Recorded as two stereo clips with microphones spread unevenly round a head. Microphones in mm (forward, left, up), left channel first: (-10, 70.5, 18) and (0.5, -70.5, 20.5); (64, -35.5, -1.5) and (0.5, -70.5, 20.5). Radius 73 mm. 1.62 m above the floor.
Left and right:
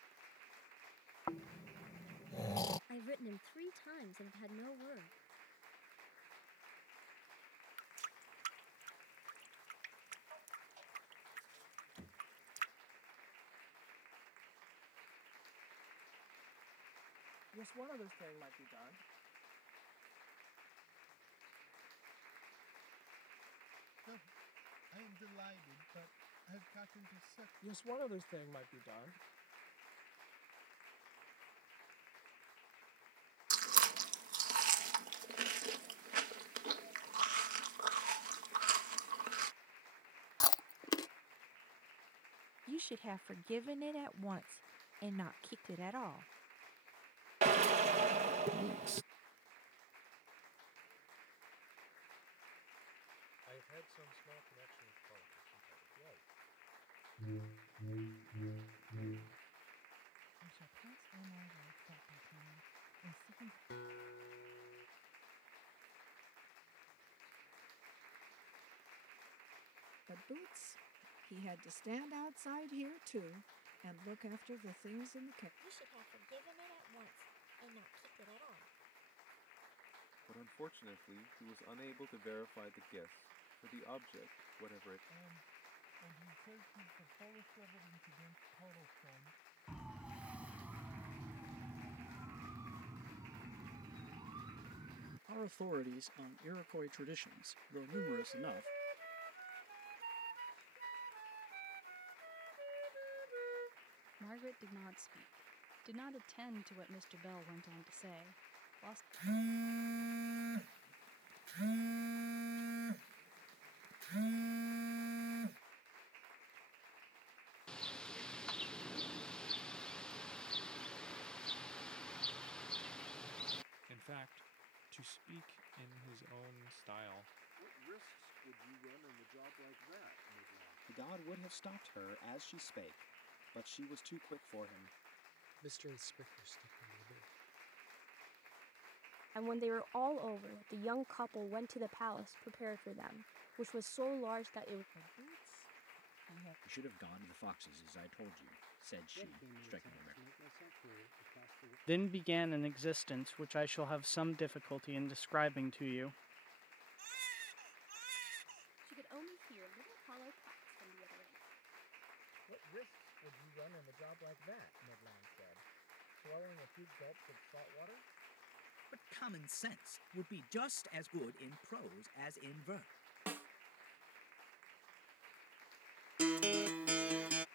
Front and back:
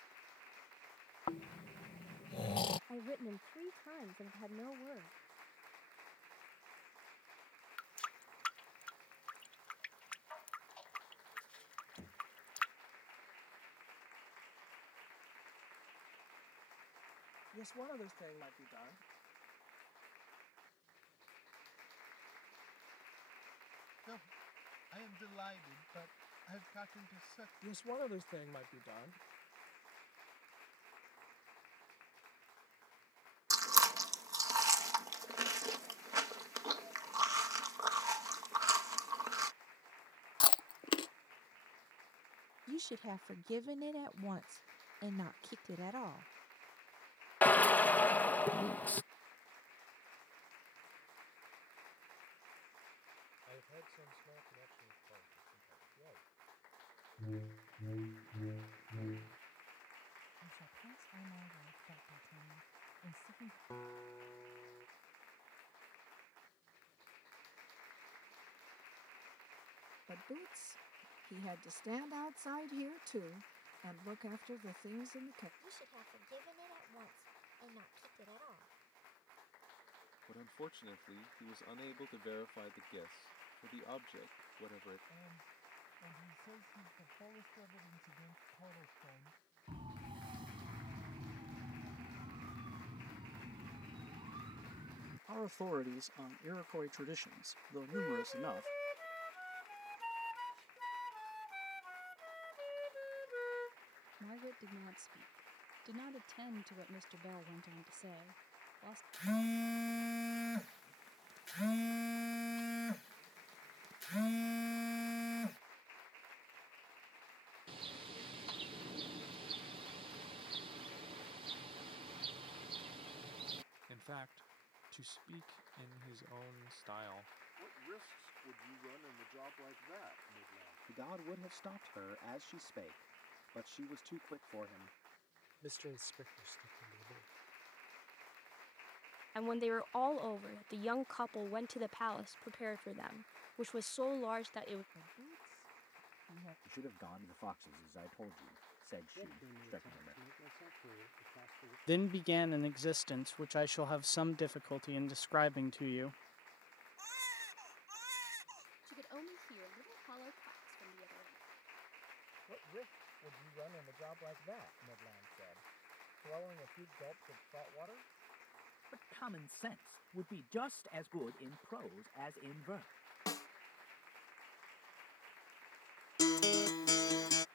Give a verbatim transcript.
I've written him three times and have had no word. Yes, one other thing might be done. No, I am delighted, but I've gotten to such... Yes, one other thing might be done. You should have forgiven it at once and not kicked it at all. I've had some small connection with politics from time to time. I shall pass all my life that by time and second. But Boots, he had to stand outside here too and look after the things in the kitchen. You should have forgiven it at once and not kicked it at all. But unfortunately, he was unable to verify the guess for the object, whatever it... Um, and he says he's the fullest evidence against Portalstone. Our authorities on Iroquois traditions, though numerous enough, Margaret did not speak, did not attend to what Mister Bell went on to say, whilst... In fact, to speak in his own style. What risks would you run in a job like that, Midland? The god would have stopped her as she spake, but she was too quick for him. Mister Inspector stepped into the boat. And when they were all over, the young couple went to the palace prepared for them, which was so large that it was... Boots? You should have gone to the foxes as I told you, said she, striking her neck. Then began an existence which I shall have some difficulty in describing to you. She could only hear little hollow cocks from the other end. What risks would you run in a job like that, Midland said? Swallowing a few gulps of salt water? But common sense would be just as good in prose as in verse.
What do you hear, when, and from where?
1.3 s snoring: 30° left
2.9 s a woman speaking: 110° left
7.8 s a running tap: 55° right
12.0 s a thud: 30° right
17.5 s a woman speaking: 10° right
24.1 s a man speaking: 50° right
27.6 s a woman speaking: 35° left
33.5 s chewing: 120° right
40.4 s chewing: 30° left
42.7 s a woman speaking: 165° right
47.4 s a drill: 50° right
53.5 s a man speaking: straight behind
57.2 s a whoosh: 85° left
60.4 s a woman speaking: 25° right
63.7 s a guitar: 105° left
70.1 s a woman speaking: 125° right
75.6 s a woman speaking: 135° right
80.3 s a man speaking: 15° left
85.1 s a man speaking: 5° right
89.7 s a siren: 170° right; by 95.2 s 145° right
95.3 s a man speaking: 115° right
97.9 s a flute: 75° right
104.2 s a woman speaking: 170° right
109.1 s a phone buzzing: 65° right
117.7 s a bird: straight behind
123.9 s a man speaking: 125° right
127.6 s a man speaking: 85° right
130.9 s a man speaking: 145° left
135.6 s a man speaking: 95° right
139.3 s a woman speaking: 110° right
144.9 s a woman speaking: 150° left
146.7 s a man speaking: 105° left
149.2 s a man speaking: 65° left
151.9 s a man speaking: 10° left
157.0 s a baby crying: 115° right
158.9 s a woman speaking: 10° right
162.5 s a man speaking: 110° left
168.9 s a man speaking: 115° left
173.3 s a snare drum: 10° right
176.2 s a guitar: 10° right